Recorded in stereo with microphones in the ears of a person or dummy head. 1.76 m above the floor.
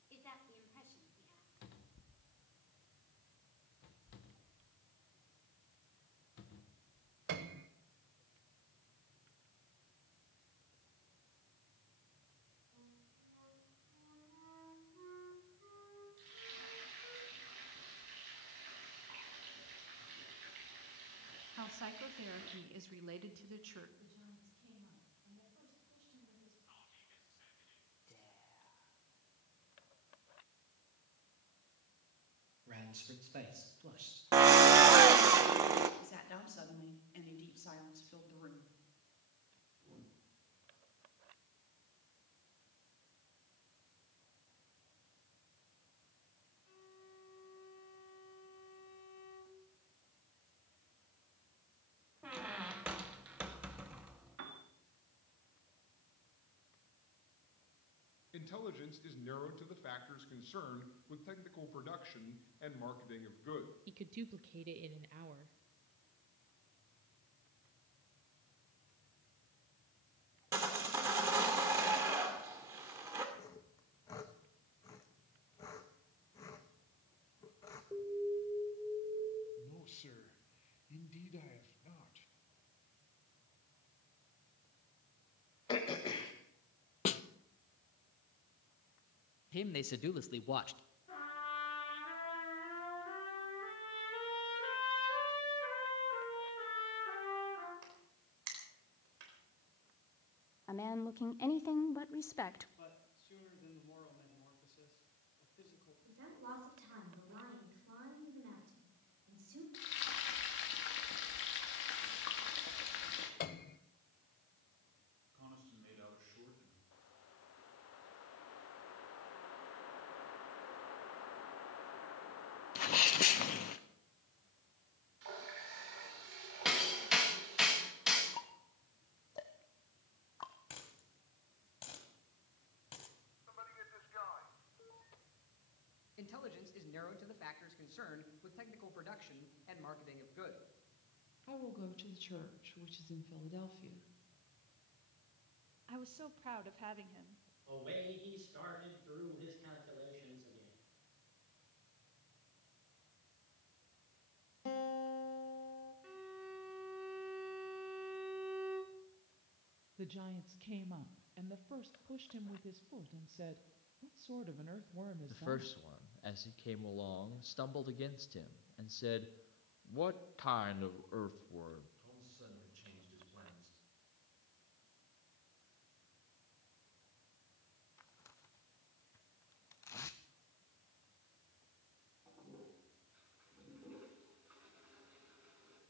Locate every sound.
0.1 s a woman speaking: 15° left (ahead or behind), 4 m
1.6 s a cupboard door: 55° left (ahead or behind), 1.2 m
7.3 s a piano: 50° right (ahead or behind), 0.9 m
12.7 s a flute: 65° right (ahead or behind), 5.5 m
16.2 s frying: 50° right (ahead or behind), 9.5 m
21.6 s a woman speaking: 65° right (ahead or behind), 1.6 m
24.0 s a woman speaking: 80° right, 9 m
26.7 s whispering: 85° left, 3 m
28.1 s whispering: 10° left (ahead or behind), 1.6 m
32.7 s a man speaking: 50° right (ahead or behind), 2.5 m
34.3 s a drill: 15° right (ahead or behind), 0.8 m
36.0 s a woman speaking: 35° left (ahead or behind), 3.5 m
39.8 s a whoosh: 35° right (ahead or behind), 6.5 m
46.7 s a violin: 40° left (ahead or behind), 2 m
52.2 s a squeak: 10° right (ahead or behind), 1.2 m
54.4 s a piano: 55° right (ahead or behind), 1.9 m
58.3 s a man speaking: 65° left (ahead or behind), 1.8 m
63.9 s a woman speaking: 45° right (ahead or behind), 0.6 m
70.5 s sawing: 15° right (ahead or behind), 2.5 m
73.3 s sawing: 15° left (ahead or behind), 1.0 m
77.9 s an alarm: 5° right (ahead or behind), 5 m
79.6 s a man speaking: 40° left (ahead or behind), 1.7 m
85.7 s throat clearing: 15° left (ahead or behind), 1.5 m
87.0 s a snare drum: 40° left (ahead or behind), 0.7 m
89.5 s a man speaking: 35° left (ahead or behind), 0.7 m
91.1 s a trumpet: 30° left (ahead or behind), 5 m
97.8 s a crack: 60° right (ahead or behind), 3.5 m
100.7 s a woman speaking: 15° left (ahead or behind), 0.7 m
102.8 s a man speaking: 60° left (ahead or behind), 4.5 m
106.0 s a woman speaking: 80° right, 8 m
109.7 s frying: 65° left (ahead or behind), 2.5 m
113.4 s a piano: 55° left (ahead or behind), 1.0 m
115.3 s a man speaking: 70° right (ahead or behind), 8 m
116.9 s a whoosh: 85° left, 1.3 m
122.8 s a sneeze: 30° left (ahead or behind), 0.7 m
125.2 s a running tap: 75° right (ahead or behind), 3.5 m
126.7 s hammering: 5° right (ahead or behind), 2.5 m
128.3 s ticking: 15° left (ahead or behind), 0.6 m
130.7 s a dropped coin: 35° left (ahead or behind), 2.5 m
133.5 s a man speaking: 50° left (ahead or behind), 2 m
136.2 s a man speaking: 70° left (ahead or behind), 2 m
141.5 s a woman speaking: 55° left (ahead or behind), 2 m
145.9 s a woman speaking: 30° right (ahead or behind), 0.6 m
147.7 s a man speaking: 85° right, 8 m
154.7 s a guitar: 55° left (ahead or behind), 2 m
156.0 s a violin: 5° right (ahead or behind), 0.7 m
160.0 s a woman speaking: 25° right (ahead or behind), 0.6 m
165.3 s a man speaking: 75° left (ahead or behind), 0.7 m
172.0 s a man speaking: 70° right (ahead or behind), 6 m
178.0 s tearing paper: 10° left (ahead or behind), 0.6 m
182.2 s a toilet flushing: 10° right (ahead or behind), 3 m